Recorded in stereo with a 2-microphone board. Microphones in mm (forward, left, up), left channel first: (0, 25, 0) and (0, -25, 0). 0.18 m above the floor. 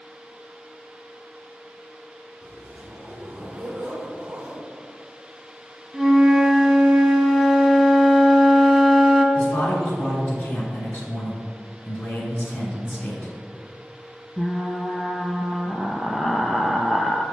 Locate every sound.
2.4 s a zipper: 35° right (ahead or behind), 1.6 m
5.9 s a flute: centre (ahead or behind), 0.7 m
9.3 s a man speaking: 45° left (ahead or behind), 2 m
14.4 s frying: 5° left (ahead or behind), 0.6 m